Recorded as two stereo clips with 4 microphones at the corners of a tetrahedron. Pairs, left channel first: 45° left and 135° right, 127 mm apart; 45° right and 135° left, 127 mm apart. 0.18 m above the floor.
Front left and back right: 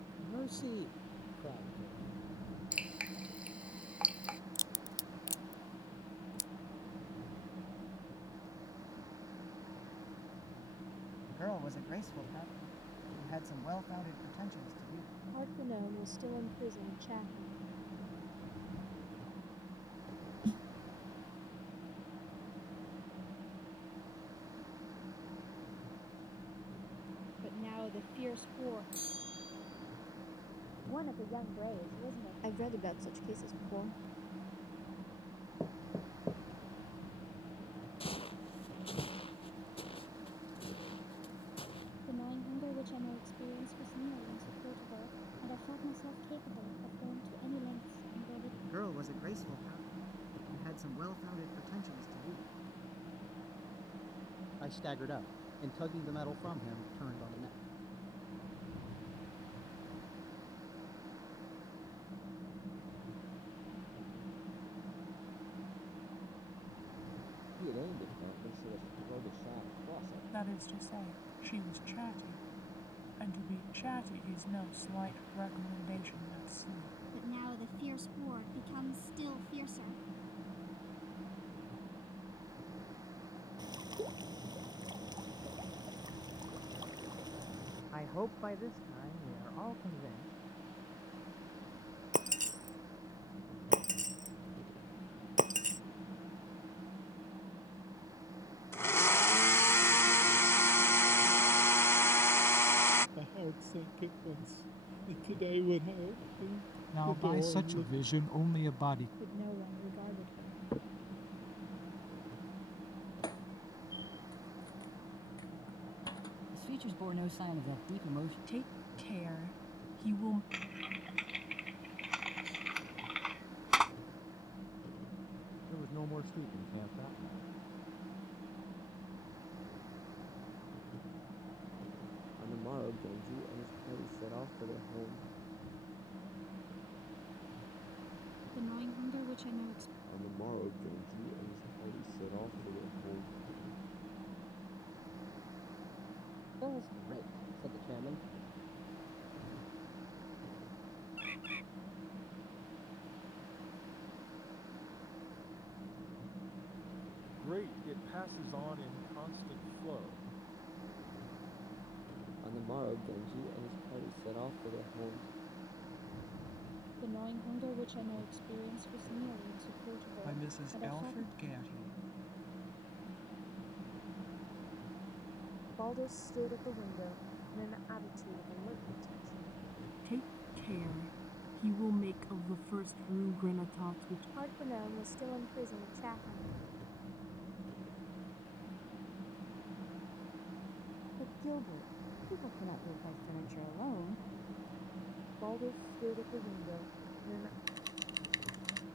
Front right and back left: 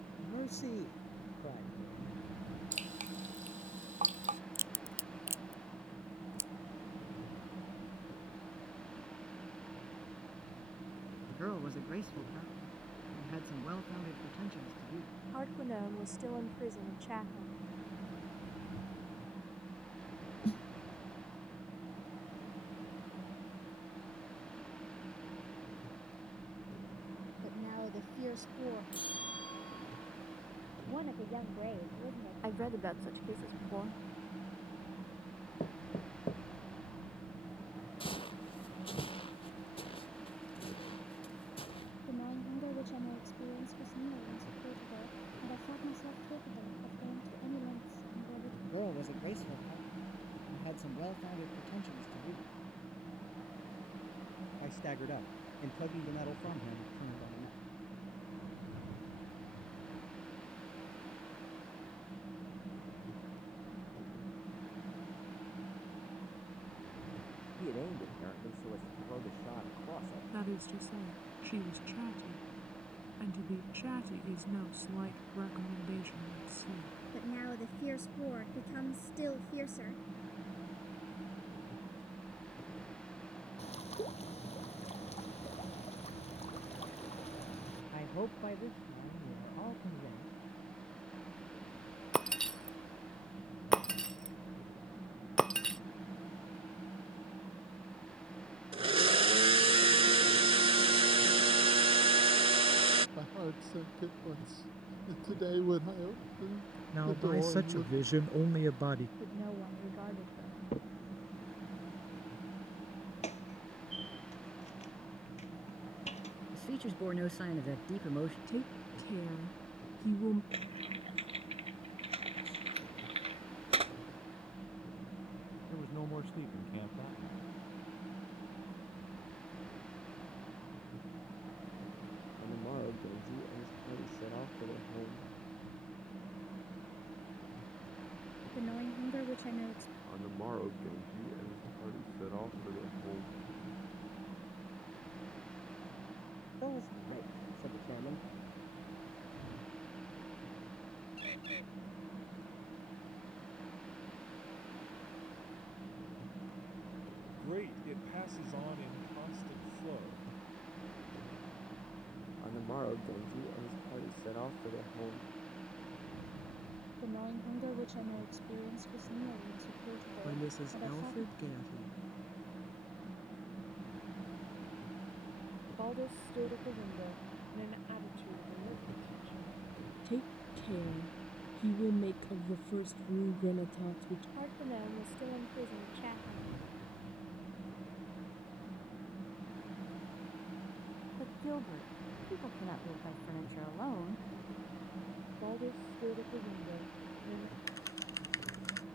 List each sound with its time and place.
0.2 s a man speaking: 15° right
2.7 s dripping: 145° left
4.5 s a crack: 85° left
11.3 s a man speaking: 65° left
15.3 s a woman speaking: 140° right
20.4 s a snare drum: 85° right
27.4 s a woman speaking: 145° left
28.9 s a bell: 95° right
30.9 s a woman speaking: 100° left
32.4 s a woman speaking: 65° left
35.6 s knocking: 40° right
38.0 s footsteps: straight ahead
42.1 s a woman speaking: 10° right
48.6 s a man speaking: 75° right
54.6 s a man speaking: 40° right
67.6 s a man speaking: 115° right
70.3 s a woman speaking: 90° left
77.1 s a woman speaking: 110° right
83.6 s a bird: 80° right
87.9 s a man speaking: 40° right
92.1 s breaking glass: 130° right
98.7 s a blender: 110° left
103.2 s a man speaking: 170° right
106.9 s a man speaking: 80° left
109.2 s a woman speaking: 155° right
110.7 s a crack: 15° right
116.5 s a man speaking: 130° right
118.5 s a woman speaking: 40° right
120.5 s typing on a keyboard: 140° left
125.7 s a man speaking: 5° right
132.4 s a man speaking: 70° right
138.6 s a woman speaking: 115° right
140.1 s a man speaking: 55° left
146.6 s a man speaking: 80° right
151.2 s a bird: 155° left
157.3 s a man speaking: 150° left
162.4 s a man speaking: 95° right
167.0 s a woman speaking: 170° left
170.2 s a woman speaking: 60° right
175.8 s a woman speaking: 110° left
180.1 s a woman speaking: 65° right
184.3 s a woman speaking: 150° left
191.2 s a woman speaking: 15° left
195.4 s a woman speaking: 145° left
197.7 s typing on a keyboard: 95° right